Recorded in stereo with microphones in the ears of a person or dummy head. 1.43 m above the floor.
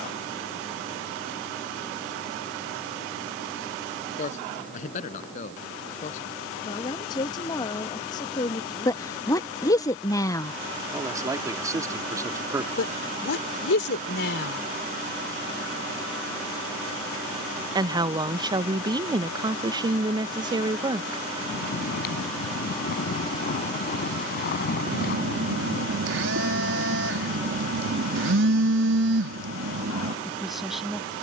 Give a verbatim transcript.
Of course, I better not go. Of course. Well, not till tomorrow at the security. But what is it now? Well, that's likely assisting for such a purpose. But what is it now? And how long shall we be in accomplishing the necessary work? The procession of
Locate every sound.
4.2 s a man speaking: 45° left (ahead or behind); by 6.2 s 40° left (ahead or behind)
6.7 s a woman speaking: 20° left (ahead or behind)
8.8 s a woman speaking: 25° left (ahead or behind)
10.9 s a man speaking: 10° right (ahead or behind)
12.8 s a woman speaking: 65° left (ahead or behind)
17.8 s a woman speaking: 20° right (ahead or behind)
21.4 s snoring: 60° left (ahead or behind)
24.9 s a phone buzzing: 80° right
30.2 s a woman speaking: 5° right (ahead or behind)